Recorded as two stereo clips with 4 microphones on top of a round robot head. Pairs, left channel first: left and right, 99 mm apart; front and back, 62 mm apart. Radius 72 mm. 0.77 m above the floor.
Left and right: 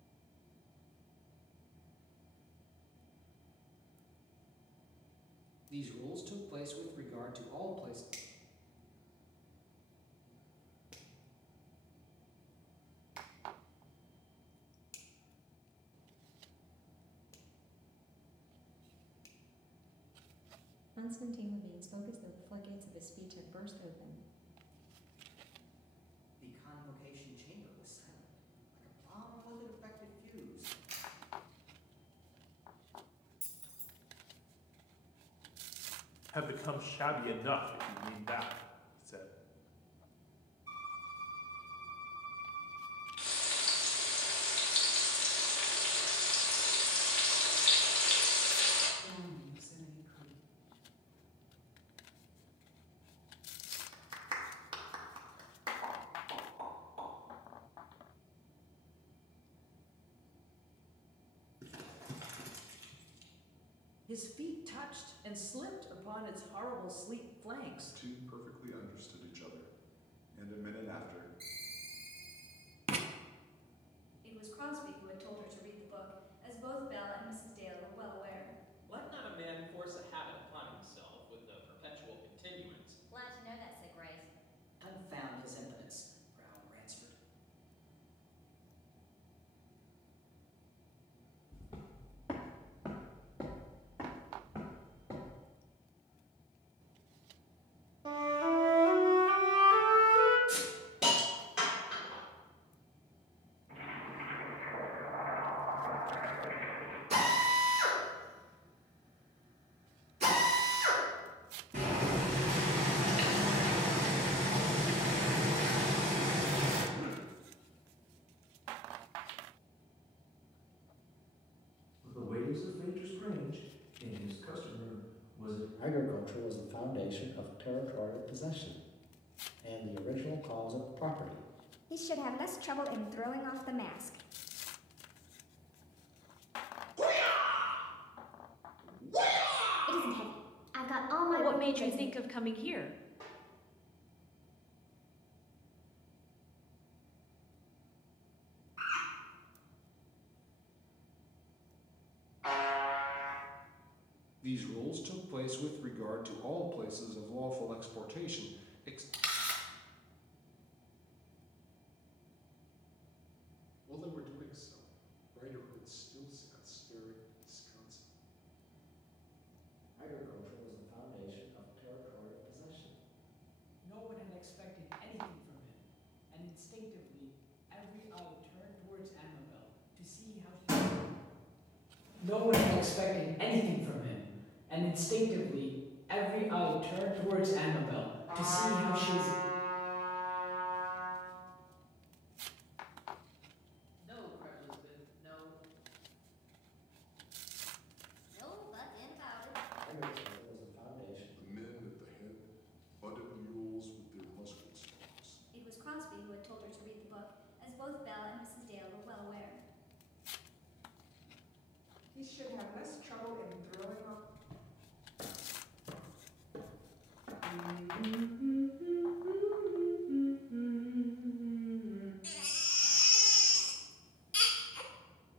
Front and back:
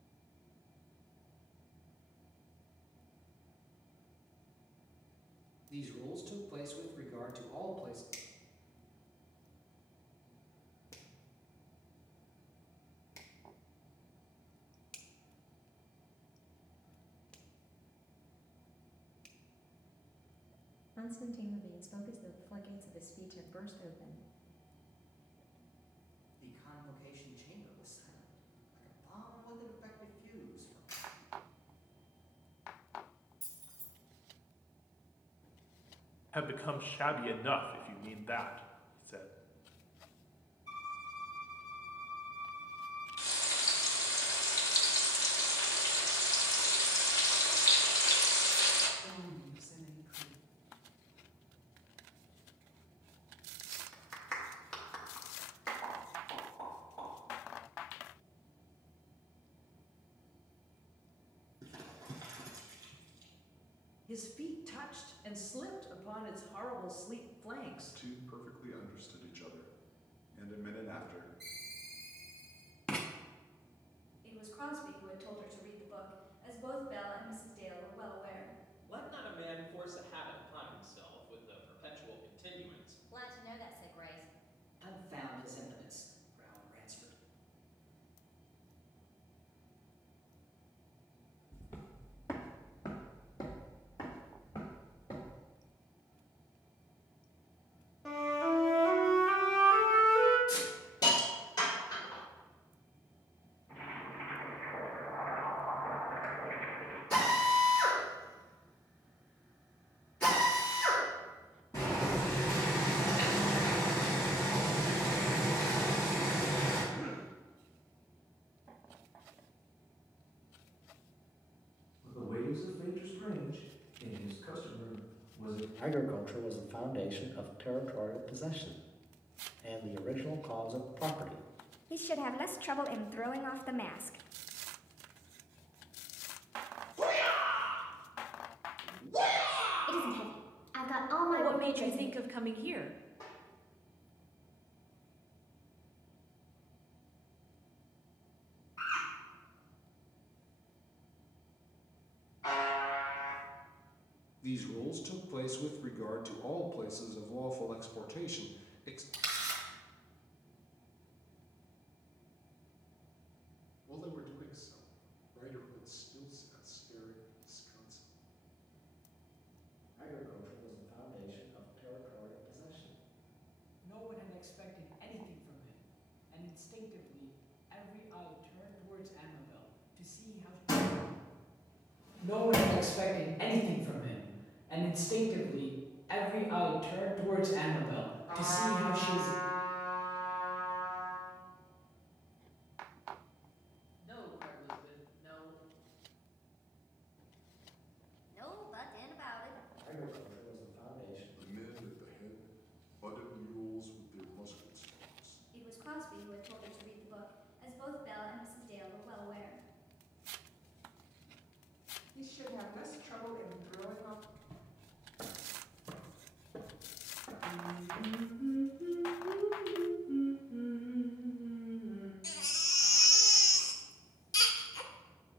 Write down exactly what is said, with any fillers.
These rules took place with regard to all places. Constantine Levine spoke as though the floodgates of his speech had burst open. The convocation chamber was silent, like a bomb with an affected fuse. Have become shabby enough, if you mean that, he said. His feet touched and slipped upon its horrible sleek flanks. The two perfectly understood each other, and a minute after... It was Crosby who had told her to read the book, as both Belle and Missus Dale were well aware. Let not a man force a habit upon himself with a perpetual continuance. Glad to know that, said Grace. Confound his impotence, growled Ransford. Agriculture was the foundation of territorial possession and the original cause of property. He should have less trouble in throwing off the mask. It isn't heavy. I've got all my... What made you think of coming here? These rules took place with regard to all places of lawful exportation, ex While they were doing so, Riderhood still sat staring at Wisconsin. Agriculture was the foundation of territorial possession. No one had expected anything from him, and instinctively, every eye turned towards Amabel to see how he... No one had expected anything from him. And instinctively, every eye turned towards Amabel to see how she's... No, cried Elizabeth, no. No, but then about it. Agriculture was the foundation. The men at the head butted mules with their musket stocks. It was Crosby who had told her to read the book, as both Belle and Missus Dale were well aware. He should have less trouble in throwing off...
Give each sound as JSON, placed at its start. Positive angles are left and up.
{"t": 5.7, "sound": "a man speaking", "azimuth_deg": -95, "distance_m": 1.4}
{"t": 8.1, "sound": "a finger snap", "azimuth_deg": -15, "distance_m": 1.0}
{"t": 14.9, "sound": "a finger snap", "azimuth_deg": 65, "distance_m": 0.8}
{"t": 21.0, "sound": "a woman speaking", "azimuth_deg": -60, "distance_m": 0.8}
{"t": 26.4, "sound": "a man speaking", "azimuth_deg": -25, "distance_m": 2.0}
{"t": 30.9, "sound": "a camera shutter", "azimuth_deg": -60, "distance_m": 0.7}
{"t": 33.4, "sound": "keys jangling", "azimuth_deg": -95, "distance_m": 1.6}
{"t": 36.3, "sound": "a man speaking", "azimuth_deg": 45, "distance_m": 0.6}
{"t": 40.7, "sound": "a violin", "azimuth_deg": -20, "distance_m": 1.1}
{"t": 43.2, "sound": "frying", "azimuth_deg": 10, "distance_m": 1.1}
{"t": 49.0, "sound": "a woman speaking", "azimuth_deg": -50, "distance_m": 2.5}
{"t": 53.7, "sound": "a clap", "azimuth_deg": -80, "distance_m": 1.0}
{"t": 55.8, "sound": "a pop", "azimuth_deg": -65, "distance_m": 2.5}
{"t": 61.6, "sound": "crumpling", "azimuth_deg": -150, "distance_m": 1.3}
{"t": 64.1, "sound": "a woman speaking", "azimuth_deg": -80, "distance_m": 0.8}
{"t": 67.9, "sound": "a man speaking", "azimuth_deg": -50, "distance_m": 1.2}
{"t": 71.4, "sound": "a ringtone", "azimuth_deg": -100, "distance_m": 2.0}
{"t": 72.9, "sound": "writing", "azimuth_deg": -85, "distance_m": 0.5}
{"t": 74.2, "sound": "a woman speaking", "azimuth_deg": -90, "distance_m": 3.0}
{"t": 78.9, "sound": "a man speaking", "azimuth_deg": -55, "distance_m": 2.5}
{"t": 83.1, "sound": "a woman speaking", "azimuth_deg": 15, "distance_m": 1.4}
{"t": 84.8, "sound": "a man speaking", "azimuth_deg": -130, "distance_m": 1.9}
{"t": 91.5, "sound": "footsteps", "azimuth_deg": 40, "distance_m": 0.9}
{"t": 98.0, "sound": "a flute", "azimuth_deg": -95, "distance_m": 1.1}
{"t": 100.5, "sound": "a hiss", "azimuth_deg": -5, "distance_m": 1.6}
{"t": 103.7, "sound": "boiling", "azimuth_deg": -75, "distance_m": 2.5}
{"t": 107.1, "sound": "a drill", "azimuth_deg": -80, "distance_m": 3.0}
{"t": 111.7, "sound": "boiling", "azimuth_deg": -70, "distance_m": 1.8}
{"t": 116.9, "sound": "a cough", "azimuth_deg": -65, "distance_m": 0.7}
{"t": 122.0, "sound": "a man speaking", "azimuth_deg": -10, "distance_m": 2.5}
{"t": 125.8, "sound": "a man speaking", "azimuth_deg": 65, "distance_m": 1.0}
{"t": 131.9, "sound": "a woman speaking", "azimuth_deg": 45, "distance_m": 0.5}
{"t": 137.0, "sound": "a shout", "azimuth_deg": -140, "distance_m": 2.0}
{"t": 139.9, "sound": "a woman speaking", "azimuth_deg": -30, "distance_m": 1.0}
{"t": 141.3, "sound": "a woman speaking", "azimuth_deg": 160, "distance_m": 0.6}
{"t": 143.2, "sound": "a snare drum", "azimuth_deg": -30, "distance_m": 3.0}
{"t": 148.8, "sound": "a bird", "azimuth_deg": -35, "distance_m": 2.5}
{"t": 152.4, "sound": "a buzzer", "azimuth_deg": -5, "distance_m": 1.2}
{"t": 154.4, "sound": "a man speaking", "azimuth_deg": -20, "distance_m": 1.0}
{"t": 159.1, "sound": "a camera shutter", "azimuth_deg": -160, "distance_m": 0.6}
{"t": 163.9, "sound": "a man speaking", "azimuth_deg": 0, "distance_m": 1.3}
{"t": 169.9, "sound": "a man speaking", "azimuth_deg": -50, "distance_m": 2.0}
{"t": 173.8, "sound": "a man speaking", "azimuth_deg": 5, "distance_m": 1.6}
{"t": 180.7, "sound": "a door slam", "azimuth_deg": -25, "distance_m": 1.1}
{"t": 182.2, "sound": "a man speaking", "azimuth_deg": -10, "distance_m": 1.8}
{"t": 188.3, "sound": "a trumpet", "azimuth_deg": -20, "distance_m": 1.8}
{"t": 194.0, "sound": "a man speaking", "azimuth_deg": -25, "distance_m": 2.0}
{"t": 198.3, "sound": "a woman speaking", "azimuth_deg": 45, "distance_m": 0.8}
{"t": 199.8, "sound": "a man speaking", "azimuth_deg": -25, "distance_m": 2.5}
{"t": 201.4, "sound": "a man speaking", "azimuth_deg": 5, "distance_m": 1.4}
{"t": 205.5, "sound": "a woman speaking", "azimuth_deg": -105, "distance_m": 1.7}
{"t": 212.2, "sound": "a woman speaking", "azimuth_deg": -30, "distance_m": 2.0}
{"t": 214.2, "sound": "footsteps", "azimuth_deg": -145, "distance_m": 1.4}
{"t": 217.4, "sound": "singing", "azimuth_deg": -100, "distance_m": 1.4}
{"t": 222.2, "sound": "a baby crying", "azimuth_deg": 15, "distance_m": 0.6}